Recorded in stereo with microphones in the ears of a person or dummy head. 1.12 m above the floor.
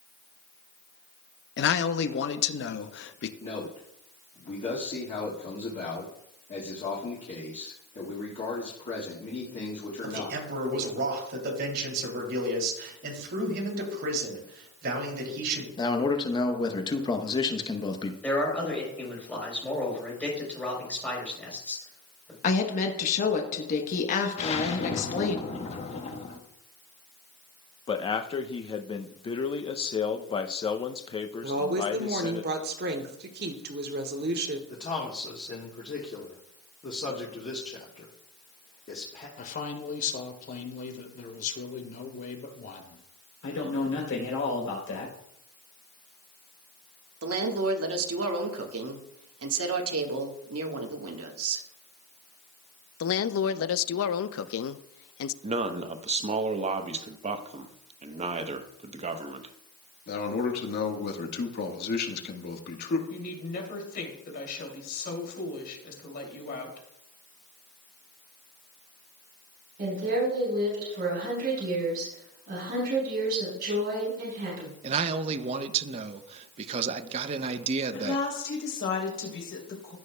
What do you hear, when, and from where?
1.6 s a man speaking: 50° left (ahead or behind), 0.6 m
3.4 s a man speaking: 35° left (ahead or behind), 1.9 m
10.0 s a man speaking: 55° right (ahead or behind), 3 m
15.8 s a man speaking: 25° left (ahead or behind), 0.8 m
18.2 s a man speaking: 10° left (ahead or behind), 4 m
22.4 s a woman speaking: 45° left (ahead or behind), 1.0 m
24.4 s a whoosh: 35° left (ahead or behind), 1.0 m
27.9 s a man speaking: 25° left (ahead or behind), 0.5 m
31.4 s a woman speaking: 50° right (ahead or behind), 1.2 m
34.7 s a man speaking: 35° left (ahead or behind), 1.4 m
39.4 s a man speaking: 40° left (ahead or behind), 1.4 m
43.4 s a man speaking: 70° left (ahead or behind), 3.5 m
47.2 s a woman speaking: 75° right (ahead or behind), 1.4 m
53.0 s a woman speaking: 65° left (ahead or behind), 0.5 m
55.4 s a man speaking: 35° right (ahead or behind), 0.8 m
60.1 s a man speaking: 55° left (ahead or behind), 1.5 m
63.1 s a woman speaking: 50° left (ahead or behind), 3 m
69.8 s a woman speaking: 50° right (ahead or behind), 4.5 m
74.8 s a man speaking: 30° right (ahead or behind), 0.5 m
77.9 s a woman speaking: 65° left (ahead or behind), 3.5 m